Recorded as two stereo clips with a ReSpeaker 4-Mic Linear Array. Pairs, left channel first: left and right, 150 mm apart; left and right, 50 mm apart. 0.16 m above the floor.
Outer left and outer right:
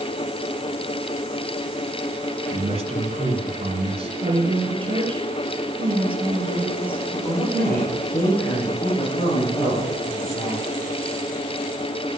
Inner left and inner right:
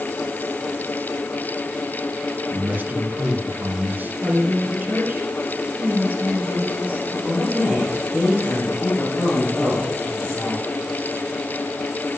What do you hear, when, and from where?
2.5 s a man speaking: 40° right (ahead or behind), 2 m
4.2 s a woman speaking: 35° right (ahead or behind), 4 m
7.1 s a woman speaking: 20° left (ahead or behind), 6 m